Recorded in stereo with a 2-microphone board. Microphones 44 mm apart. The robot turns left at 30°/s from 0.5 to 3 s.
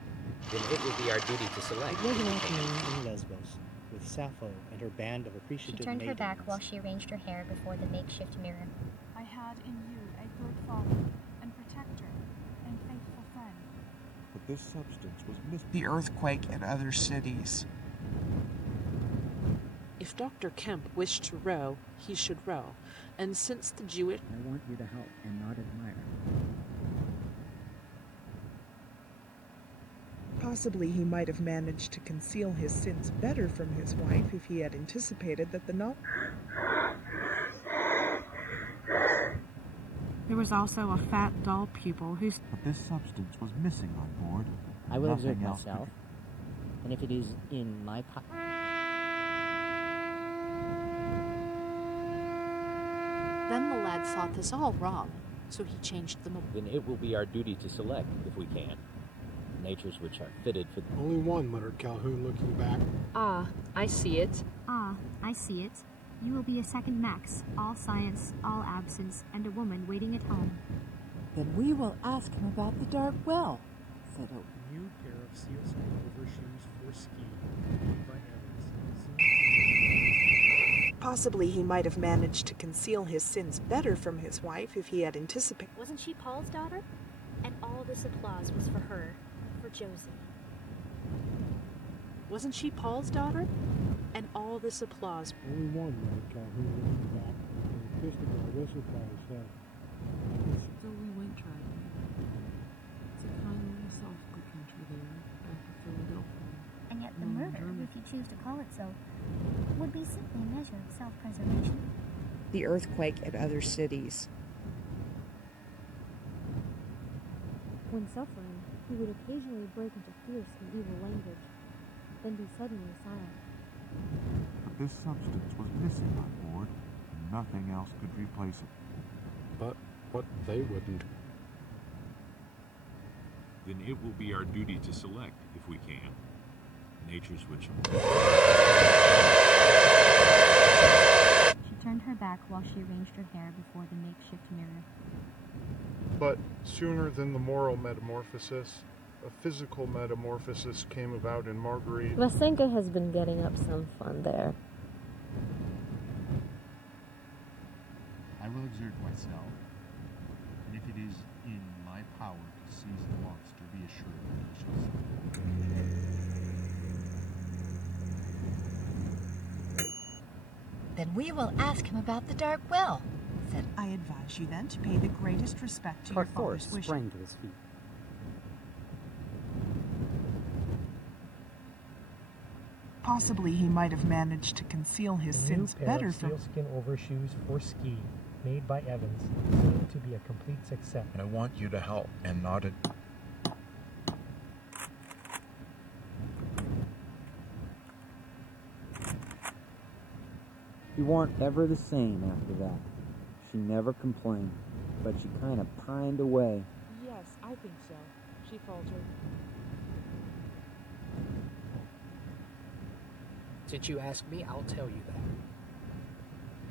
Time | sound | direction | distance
0.5 | a man speaking | 45° left | ?
1.9 | a man speaking | 50° left | ?
5.7 | a woman speaking | 40° right (ahead or behind) | ?
9.2 | a woman speaking | 35° left (ahead or behind) | ?
14.3 | a man speaking | 65° right (ahead or behind) | ?
15.7 | a woman speaking | 20° left (ahead or behind) | ?
20.0 | a woman speaking | 20° right (ahead or behind) | ?
24.3 | a man speaking | 80° right | ?
30.4 | a woman speaking | 25° left (ahead or behind) | ?
36.0 | breathing | 60° left (ahead or behind) | ?
40.3 | a woman speaking | 45° right (ahead or behind) | ?
42.5 | a man speaking | 60° right (ahead or behind) | ?
44.9 | a man speaking | 40° left (ahead or behind) | ?
48.3 | a trumpet | 20° right (ahead or behind) | ?
53.5 | a woman speaking | centre (ahead or behind) | ?
56.5 | a man speaking | 45° right (ahead or behind) | ?
61.0 | a man speaking | 20° right (ahead or behind) | ?
63.1 | a woman speaking | 25° left (ahead or behind) | ?
64.7 | a woman speaking | 75° left (ahead or behind) | ?
71.4 | a woman speaking | 80° right | ?
74.5 | a man speaking | centre (ahead or behind) | ?
79.2 | an alarm | centre (ahead or behind) | ?
81.0 | a woman speaking | 15° right (ahead or behind) | ?
85.8 | a woman speaking | 40° left (ahead or behind) | ?
92.3 | a woman speaking | centre (ahead or behind) | ?
95.4 | a man speaking | 50° left (ahead or behind) | ?
100.8 | a woman speaking | 45° left (ahead or behind) | ?
106.9 | a woman speaking | 65° right (ahead or behind) | ?
112.5 | a woman speaking | 20° left (ahead or behind) | ?
117.9 | a woman speaking | 75° left (ahead or behind) | ?
124.7 | a man speaking | 65° right (ahead or behind) | ?
129.6 | a man speaking | 20° right (ahead or behind) | ?
133.7 | a man speaking | centre (ahead or behind) | ?
137.8 | a hair dryer | 30° right (ahead or behind) | ?
141.6 | a woman speaking | 55° left (ahead or behind) | ?
146.2 | a man speaking | 30° right (ahead or behind) | ?
152.2 | a woman speaking | 55° left (ahead or behind) | ?
158.4 | a man speaking | 25° right (ahead or behind) | ?
165.1 | a microwave | 75° right (ahead or behind) | ?
171.0 | a woman speaking | 20° right (ahead or behind) | ?
173.8 | a woman speaking | 15° left (ahead or behind) | ?
176.1 | a man speaking | 75° right (ahead or behind) | ?
183.0 | a woman speaking | 35° right (ahead or behind) | ?
185.3 | a man speaking | 20° right (ahead or behind) | ?
191.1 | a man speaking | 25° right (ahead or behind) | ?
192.8 | hammering | 65° left (ahead or behind) | ?
194.7 | a rattle | 55° right (ahead or behind) | ?
201.0 | a man speaking | 70° left (ahead or behind) | ?
206.9 | a woman speaking | 20° left (ahead or behind) | ?
213.7 | a man speaking | 40° right (ahead or behind) | ?